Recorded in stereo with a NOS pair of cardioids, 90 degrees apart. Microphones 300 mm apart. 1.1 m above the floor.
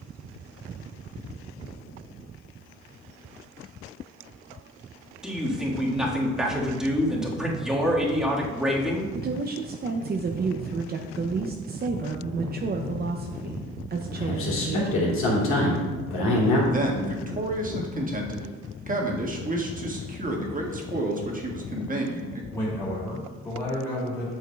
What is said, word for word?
Do you think we've nothing better to do than to print your idiotic raving? The delicious fancies of youth reject the least savor of mature philosophy as children. I have suspected it some time, but I am now. Then, victorious and contented, Cavendish wished to secure the great spoils which he was conveying. When, however, the latter got within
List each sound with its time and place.
5.2 s a man speaking: straight ahead, 1.6 m
9.1 s a woman speaking: 35° right, 0.5 m
14.1 s a man speaking: 65° left, 2.5 m
16.7 s a man speaking: 25° right, 1.5 m
22.5 s a man speaking: 10° left, 2.5 m